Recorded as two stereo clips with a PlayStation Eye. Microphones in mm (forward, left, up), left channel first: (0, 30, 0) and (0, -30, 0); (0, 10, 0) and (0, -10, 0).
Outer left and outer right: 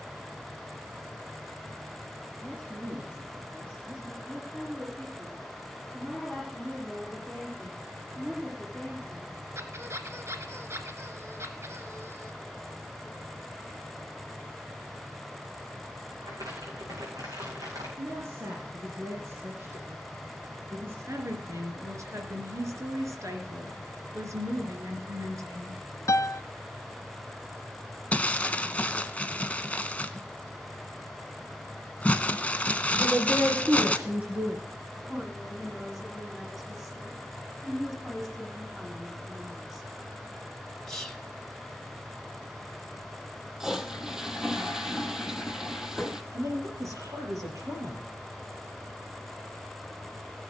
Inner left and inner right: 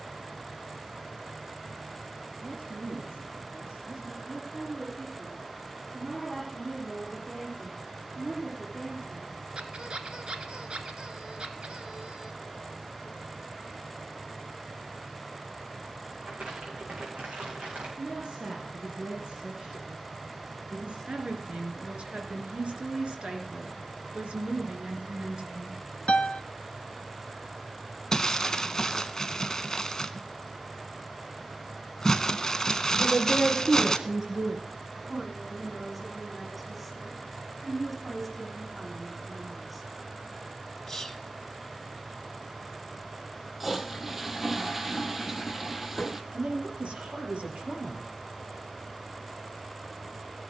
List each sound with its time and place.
2.4 s a woman speaking: 20° right (ahead or behind), 4.5 m
4.2 s a woman speaking: 10° right (ahead or behind), 3 m
9.6 s a squeak: 50° right (ahead or behind), 1.3 m
16.2 s crumpling: 80° right, 5.5 m
18.0 s a woman speaking: 45° right (ahead or behind), 3 m
21.1 s a woman speaking: 55° right (ahead or behind), 3 m
26.1 s a piano: 60° left (ahead or behind), 0.7 m
28.1 s crumpling: 25° left (ahead or behind), 0.7 m
33.0 s a woman speaking: 25° right (ahead or behind), 3.5 m
35.0 s a woman speaking: 10° right (ahead or behind), 9.5 m
40.9 s whispering: 10° left (ahead or behind), 1.4 m
43.6 s a toilet flushing: 10° right (ahead or behind), 1.1 m
46.3 s a woman speaking: 65° right (ahead or behind), 5 m